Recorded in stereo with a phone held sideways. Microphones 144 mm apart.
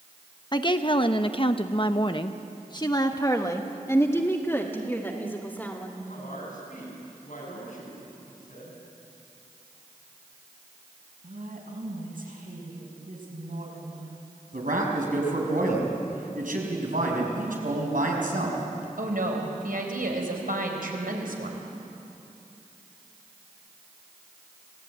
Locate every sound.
0.5 s a woman speaking: 30° left (ahead or behind), 1.0 m; by 5.9 s 10° left (ahead or behind), 2.5 m
6.0 s a woman speaking: 70° left (ahead or behind), 8 m
11.2 s a woman speaking: 75° right (ahead or behind), 6 m
14.5 s a man speaking: 70° right (ahead or behind), 5.5 m
19.0 s a woman speaking: 75° right (ahead or behind), 4.5 m